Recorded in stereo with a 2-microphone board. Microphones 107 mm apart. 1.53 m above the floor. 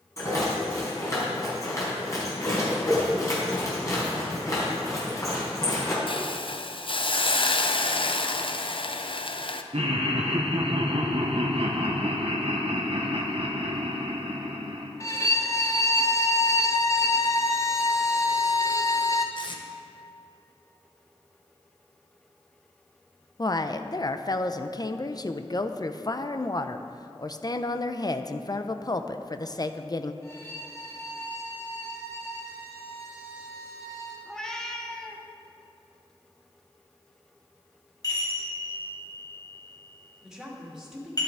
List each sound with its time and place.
0.2 s a rattle: 30° left (ahead or behind), 4.5 m
6.1 s a hiss: 55° left (ahead or behind), 0.7 m
9.7 s laughter: 70° right (ahead or behind), 1.0 m
15.0 s a violin: 30° left (ahead or behind), 0.9 m
19.4 s tape being pulled: 45° left (ahead or behind), 1.2 m
23.4 s a woman speaking: 35° left (ahead or behind), 0.6 m
30.2 s a violin: 30° left (ahead or behind), 2 m
34.2 s a cat meowing: 5° left (ahead or behind), 1.1 m
38.0 s a chime: 40° left (ahead or behind), 4 m
40.2 s a woman speaking: 5° right (ahead or behind), 2.5 m